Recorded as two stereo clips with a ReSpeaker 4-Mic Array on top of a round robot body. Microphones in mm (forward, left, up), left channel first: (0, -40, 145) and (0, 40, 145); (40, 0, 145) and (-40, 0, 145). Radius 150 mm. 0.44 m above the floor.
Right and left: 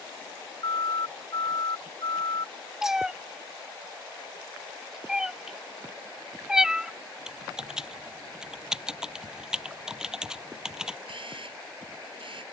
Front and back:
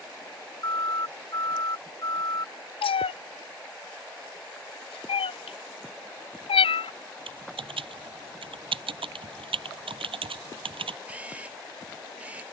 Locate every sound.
0.6 s a siren: 50° right
2.8 s a cat meowing: 5° left
7.3 s typing on a keyboard: 170° left
11.1 s a camera shutter: 105° left